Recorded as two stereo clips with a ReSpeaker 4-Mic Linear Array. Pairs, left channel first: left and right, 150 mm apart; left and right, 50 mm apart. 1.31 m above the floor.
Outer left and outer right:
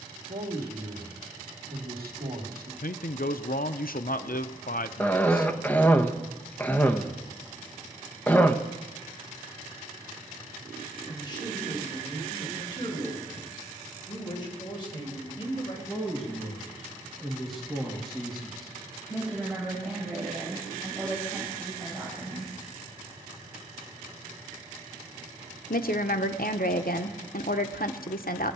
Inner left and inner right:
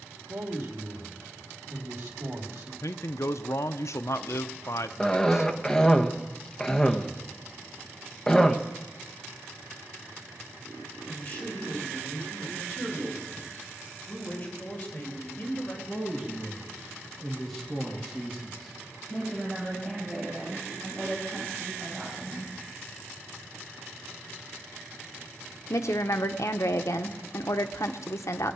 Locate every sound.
0.3 s a man speaking: 85° right, 2.5 m
2.8 s a man speaking: 70° left (ahead or behind), 0.6 m
5.0 s a cough: 10° left (ahead or behind), 1.1 m
11.1 s a man speaking: 30° left (ahead or behind), 4.5 m
15.9 s a man speaking: centre (ahead or behind), 2 m
19.1 s a woman speaking: 10° right (ahead or behind), 5.5 m
25.7 s a woman speaking: 75° left (ahead or behind), 0.9 m